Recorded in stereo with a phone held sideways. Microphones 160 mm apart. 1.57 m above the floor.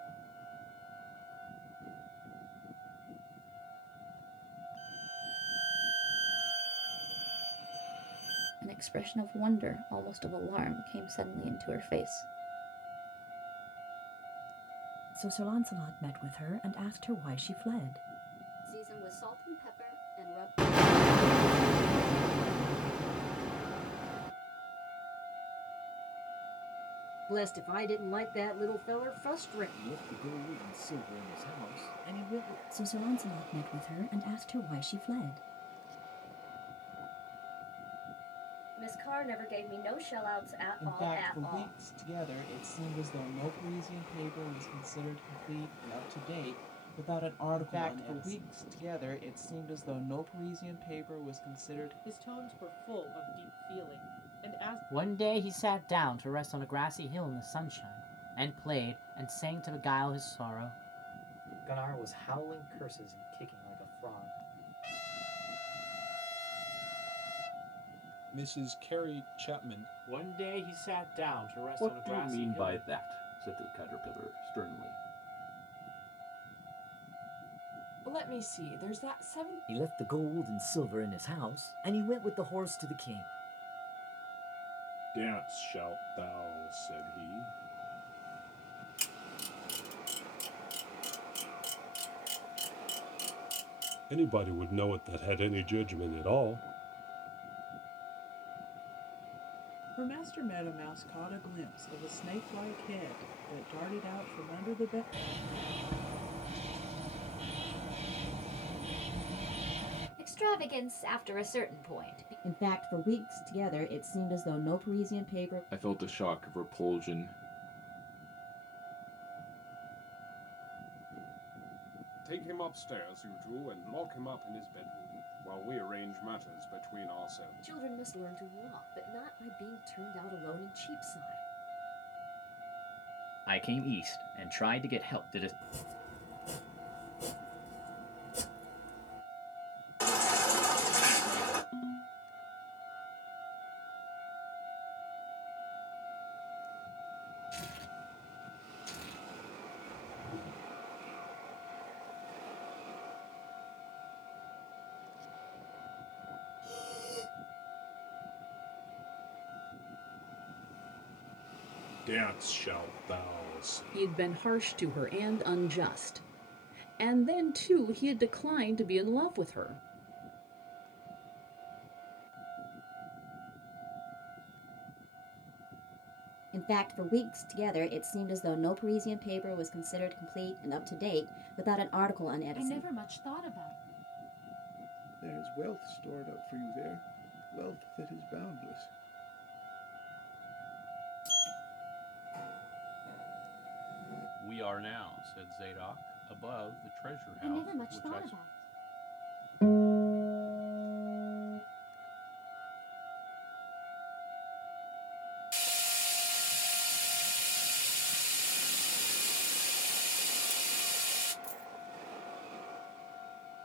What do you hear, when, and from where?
4.8 s a violin: 45° left (ahead or behind), 0.7 m
8.6 s a woman speaking: 60° right (ahead or behind), 0.6 m
15.2 s a woman speaking: 10° right (ahead or behind), 0.9 m
18.6 s a woman speaking: 85° left, 1.9 m
20.6 s an explosion: 5° right (ahead or behind), 0.6 m
27.3 s a woman speaking: 70° left (ahead or behind), 1.0 m
29.8 s a man speaking: 65° left (ahead or behind), 1.0 m
32.7 s a woman speaking: 70° left (ahead or behind), 1.7 m
38.8 s a woman speaking: 80° left, 2.5 m
40.8 s a woman speaking: 40° left (ahead or behind), 1.3 m
47.5 s a woman speaking: 5° right (ahead or behind), 1.0 m
52.0 s a woman speaking: 30° left (ahead or behind), 0.9 m
54.9 s a man speaking: 25° left (ahead or behind), 0.8 m
61.7 s a man speaking: 80° left, 2 m
64.8 s a trumpet: 45° left (ahead or behind), 1.9 m
68.3 s a man speaking: 40° right (ahead or behind), 0.5 m
70.1 s a man speaking: 60° left (ahead or behind), 2.5 m
71.8 s a man speaking: 25° left (ahead or behind), 1.0 m
78.0 s a woman speaking: 40° left (ahead or behind), 1.3 m
79.7 s a man speaking: 15° right (ahead or behind), 0.7 m
85.1 s a man speaking: 55° left (ahead or behind), 1.6 m
89.0 s a camera shutter: 65° left (ahead or behind), 2 m
94.1 s a man speaking: 45° right (ahead or behind), 0.5 m
100.0 s a woman speaking: 60° left (ahead or behind), 0.8 m
105.1 s a bird: 40° right (ahead or behind), 0.7 m
110.2 s a woman speaking: 70° left (ahead or behind), 1.6 m
112.4 s a woman speaking: 80° left, 0.7 m
115.7 s a man speaking: 10° left (ahead or behind), 0.7 m
122.2 s a man speaking: 25° left (ahead or behind), 0.9 m
127.6 s a woman speaking: 75° left (ahead or behind), 1.7 m
133.5 s a man speaking: 75° left (ahead or behind), 0.9 m
135.6 s chopping: 45° left (ahead or behind), 1.5 m
140.0 s a baby crying: 15° left (ahead or behind), 1.3 m
141.7 s a ringtone: 70° left (ahead or behind), 1.1 m
147.5 s tearing paper: 75° left (ahead or behind), 0.8 m
149.9 s a whoosh: 85° left, 2.5 m
156.6 s breathing: 80° left, 1.3 m
162.1 s a man speaking: 75° left (ahead or behind), 1.5 m
163.9 s a woman speaking: 80° right, 0.6 m
176.5 s a woman speaking: 70° left (ahead or behind), 0.9 m
182.6 s a woman speaking: 50° left (ahead or behind), 1.6 m
185.2 s a man speaking: 70° left (ahead or behind), 0.9 m
191.2 s a sliding door: 65° left (ahead or behind), 0.7 m
194.4 s a man speaking: centre (ahead or behind), 0.7 m
197.4 s a woman speaking: 50° left (ahead or behind), 0.8 m
199.6 s a guitar: 65° left (ahead or behind), 2 m
205.5 s frying: 60° left (ahead or behind), 1.1 m
211.4 s a dropped coin: 40° left (ahead or behind), 1.8 m